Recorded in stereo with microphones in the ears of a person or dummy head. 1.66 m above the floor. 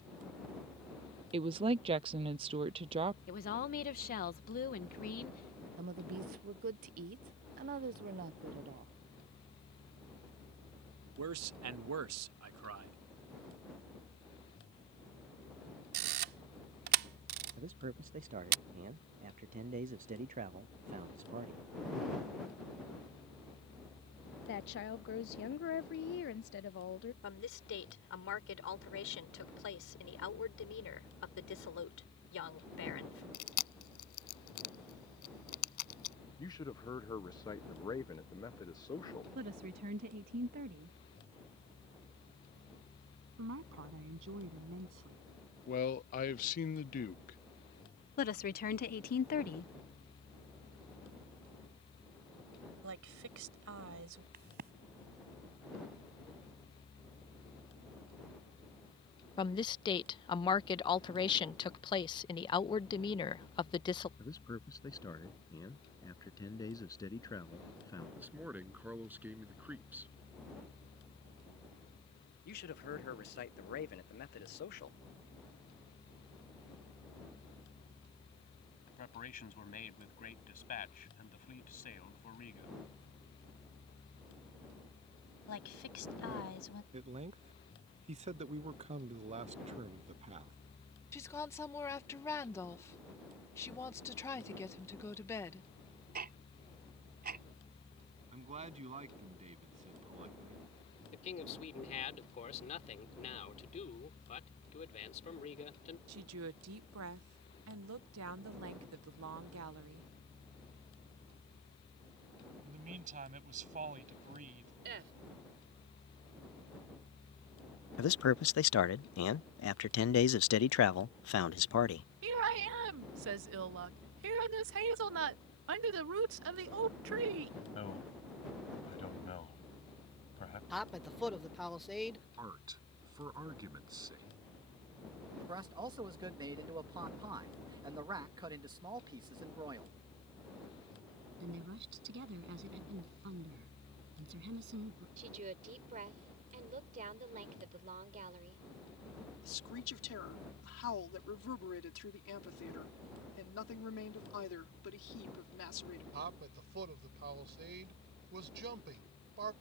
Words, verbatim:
It was like Jackson and Stuart to drop. It was all made of shells, blue and green. Some of the beasts were good to eat, and others were not good at all. Worse and worse, I cried. For this purpose they started, and, after ten days of steady travel, found this party. That child grows younger every year instead of older. From this date, a marked alteration took place in the outward demeanor of the dissolute young Baron. You should have heard her recite the Raven at the Methodist Social. Let us return to eighteen thirty. For my part, I enjoy it immensely. Well, I have seen the Duke. Let us return to eighteen thirty. Like fixed eyes. From this date, a marked alteration took place in the outward demeanor of the dissolute. For this purpose they started, and, after ten days of steady travel, found this morning Carlos gave me the creeps. You should have heard her recite the Raven at the Methodist Social. The preparations were made with great dispatch, and the fleet sailed for Riga. Like fixed eyes when... At length, he said that we were come to the last turn of the path. She's gone somewhere after Randolph. She wants to try to get him to go to bed. I'm glad you like them, David said politely. The King of Sweden had, of course, nothing now to do but to advance from Riga to... She drew a deep breath and looked down the length of the long gallery. In the meantime, it was folly to breathe. Eh. For this purpose they started, and, after ten days of steady travel, found his party. Here I am, says Ill-Luck. Here in this hazelnut, under the roots of the oak tree. No, I don't know. Perhaps... Up at the foot of the palisade. Art, for argument's sake. The breast also is good made into a pot pie, and the rack cut into small pieces and broiled. Then they rushed together as it had been thunder, and Sir Hennison... She drew a deep breath and looked down the length of the long gallery. A screech of terror, a howl that reverberated through the amphitheater, and nothing remained of either but a heap of macerated... Up at the foot of the palisade was jumping, bark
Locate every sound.
1.3 s a woman speaking: 30° right (ahead or behind)
3.3 s a woman speaking: 50° left (ahead or behind)
5.8 s a woman speaking: 40° right (ahead or behind)
11.2 s a man speaking: 85° right
15.9 s a camera shutter: 50° right (ahead or behind)
17.6 s a man speaking: 40° right (ahead or behind)
24.5 s a woman speaking: 60° left (ahead or behind)
27.2 s a woman speaking: 65° left (ahead or behind)
33.3 s chewing: 55° left (ahead or behind)
36.4 s a man speaking: 20° left (ahead or behind)
39.4 s a woman speaking: 45° right (ahead or behind)
43.4 s a woman speaking: 75° right (ahead or behind)
45.7 s a man speaking: 40° left (ahead or behind)
48.2 s a woman speaking: 50° left (ahead or behind)
52.8 s a woman speaking: 65° right (ahead or behind)
54.3 s a crack: 50° right (ahead or behind)
59.4 s a woman speaking: 25° left (ahead or behind)
64.2 s a man speaking: 20° left (ahead or behind)
68.2 s a man speaking: 10° right (ahead or behind)
72.5 s a man speaking: 50° left (ahead or behind)
78.9 s a man speaking: 45° left (ahead or behind)
85.5 s a woman speaking: 85° left
86.9 s a man speaking: 30° right (ahead or behind)
91.1 s a woman speaking: 15° left (ahead or behind)
96.2 s ticking: 45° right (ahead or behind)
98.3 s a man speaking: 35° right (ahead or behind)
101.1 s a man speaking: 35° left (ahead or behind)
106.1 s a woman speaking: 75° right (ahead or behind)
112.7 s a man speaking: 45° right (ahead or behind)
114.8 s a woman speaking: 60° right (ahead or behind)
118.0 s a man speaking: 75° left (ahead or behind)
122.2 s a woman speaking: 65° right (ahead or behind)
127.7 s a man speaking: 35° left (ahead or behind)
130.7 s a man speaking: 5° right (ahead or behind)
132.4 s a man speaking: 20° right (ahead or behind)
135.4 s a man speaking: 20° right (ahead or behind)
141.4 s a woman speaking: 65° right (ahead or behind)
145.2 s a woman speaking: 40° right (ahead or behind)
149.4 s a woman speaking: 75° left (ahead or behind)
156.1 s a man speaking: 60° right (ahead or behind)